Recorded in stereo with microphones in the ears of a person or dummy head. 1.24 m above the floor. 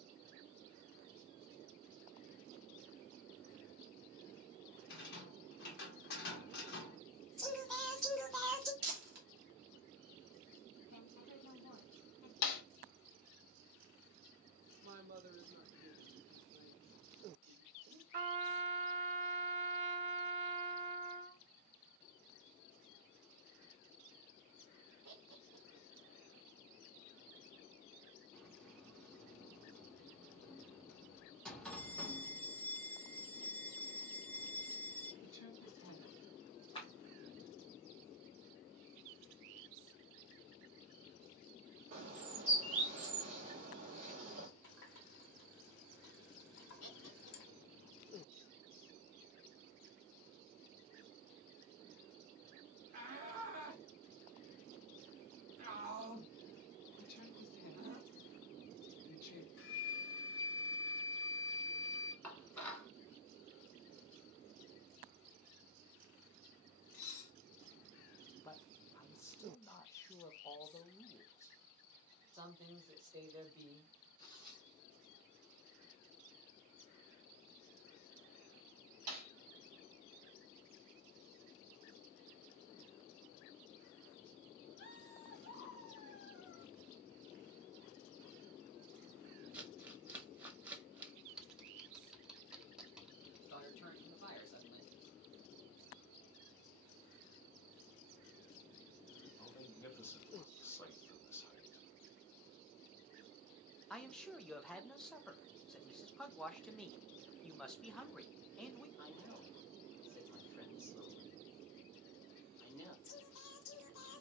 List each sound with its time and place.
4.9 s a rattle: 65° left (ahead or behind), 1.4 m
7.4 s singing: 5° left (ahead or behind), 1.9 m
8.8 s crumpling: 45° right (ahead or behind), 0.9 m
10.9 s a woman speaking: 60° left (ahead or behind), 1.1 m
12.4 s a snare drum: 50° left (ahead or behind), 0.8 m
14.8 s a woman speaking: 45° right (ahead or behind), 0.7 m
18.1 s a trumpet: 45° right (ahead or behind), 1.5 m
25.1 s laughter: 85° right, 0.6 m
28.3 s a sliding door: 5° left (ahead or behind), 1.1 m
31.6 s a bell: 15° left (ahead or behind), 0.7 m
35.2 s a woman speaking: 80° left, 2 m
36.8 s a clap: 30° left (ahead or behind), 1.6 m
41.9 s a bird: 35° right (ahead or behind), 1.2 m
44.6 s a running tap: 80° left, 2.0 m
46.8 s laughter: 80° left, 1.8 m
52.9 s a shout: 45° right (ahead or behind), 1.1 m
57.0 s a woman speaking: 55° left (ahead or behind), 1.1 m
59.6 s a flute: 65° left (ahead or behind), 0.7 m
62.2 s dishes clattering: 10° left (ahead or behind), 1.3 m
66.9 s dishes clattering: 80° left, 2 m
68.4 s a man speaking: 20° left (ahead or behind), 0.6 m
72.3 s a man speaking: 15° right (ahead or behind), 1.4 m
74.2 s tearing paper: 25° left (ahead or behind), 1.5 m
79.1 s a snare drum: 40° right (ahead or behind), 0.9 m
84.8 s laughter: 70° left (ahead or behind), 0.9 m
89.5 s crumpling: 10° right (ahead or behind), 0.8 m
91.3 s typing on a keyboard: 5° right (ahead or behind), 0.6 m
93.5 s a man speaking: 75° left (ahead or behind), 1.6 m
99.4 s a man speaking: 10° left (ahead or behind), 1.2 m
103.9 s a man speaking: 5° left (ahead or behind), 0.7 m
109.0 s a woman speaking: 15° left (ahead or behind), 1.5 m
113.0 s singing: 80° left, 0.6 m